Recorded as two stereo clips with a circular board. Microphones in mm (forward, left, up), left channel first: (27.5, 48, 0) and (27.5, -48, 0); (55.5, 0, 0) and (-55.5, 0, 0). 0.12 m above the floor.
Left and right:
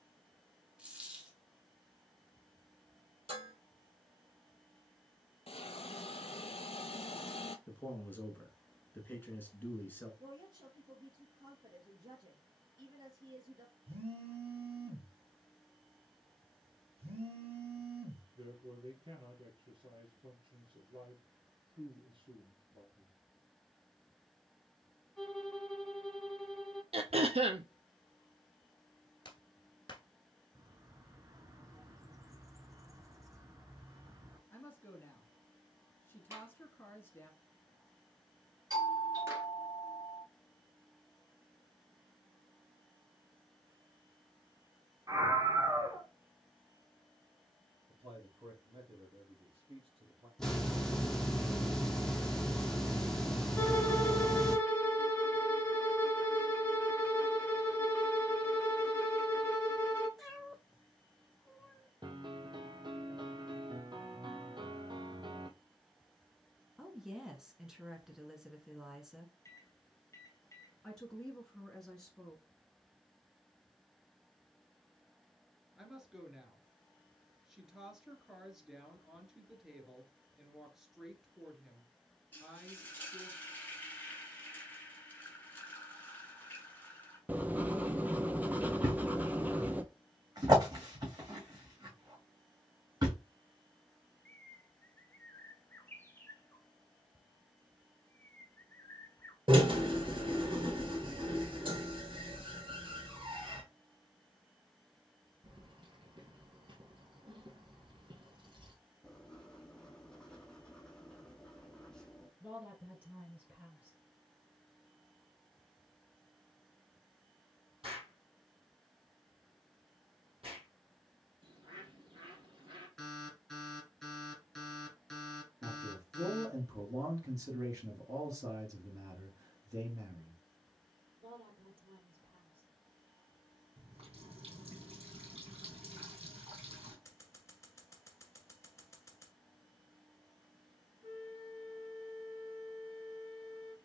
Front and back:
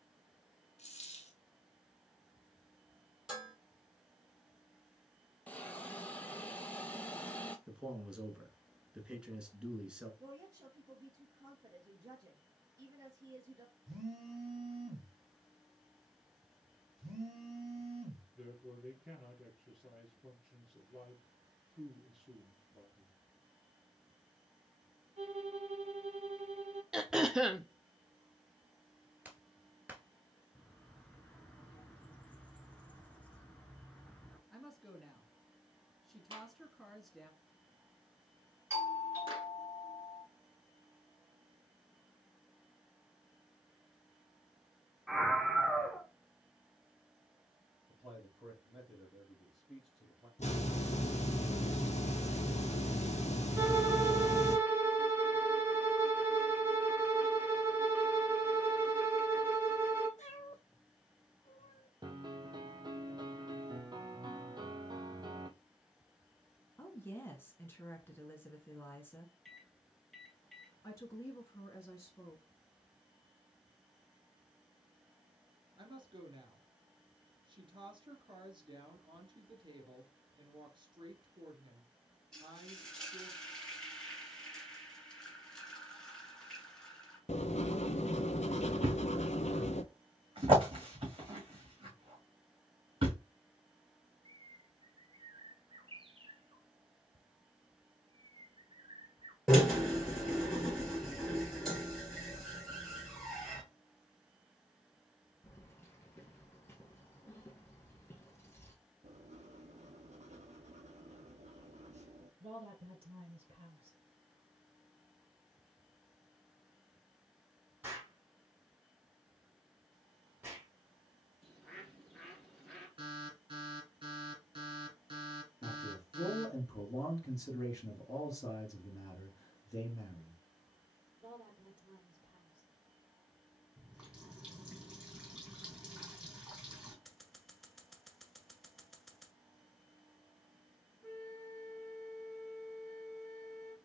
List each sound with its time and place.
0.8 s a dropped coin: 10° right, 1.3 m
3.3 s dishes clattering: 95° right, 2.5 m
5.5 s a hiss: 75° left, 0.6 m
7.7 s a man speaking: 115° left, 1.2 m
10.2 s a woman speaking: 125° right, 2.5 m
13.9 s a phone buzzing: 95° right, 3 m
18.4 s a man speaking: 95° right, 2.5 m
25.2 s a violin: 175° left, 0.6 m
26.9 s throat clearing: 95° right, 0.6 m
29.2 s a clap: 105° left, 1.3 m
30.6 s a bird: 70° right, 0.9 m
34.5 s a woman speaking: 90° left, 1.5 m
36.3 s a clap: 145° right, 2.5 m
38.7 s a doorbell: 120° right, 3 m
45.1 s a scream: 90° right, 1.3 m
47.9 s a man speaking: 95° right, 3 m
50.4 s a hiss: 5° left, 1.0 m
53.6 s a violin: 130° left, 1.5 m
60.2 s a cat meowing: straight ahead, 1.4 m
62.0 s a piano: 130° right, 0.7 m
66.8 s a woman speaking: 15° right, 1.2 m
69.5 s a microwave: 85° left, 0.9 m
70.8 s a woman speaking: 10° left, 1.2 m
75.8 s a woman speaking: 175° right, 1.5 m
82.3 s frying: 70° left, 1.6 m
87.3 s writing: 15° right, 0.6 m
88.8 s a thud: 140° right, 2.5 m
94.2 s a bird: 155° left, 0.7 m
99.5 s a drill: 90° right, 3 m
105.4 s keys jangling: 65° right, 1.5 m
109.0 s writing: 175° left, 1.0 m
112.4 s a woman speaking: 160° right, 3 m
117.8 s an explosion: 105° right, 3 m
121.4 s a bird: 90° right, 2.5 m
123.0 s an alarm: straight behind, 2.5 m
125.6 s a man speaking: 50° right, 2 m
131.2 s a woman speaking: 100° right, 3 m
133.8 s a running tap: 100° right, 3 m
137.1 s scissors: 85° left, 1.4 m
141.0 s a flute: 65° right, 2.5 m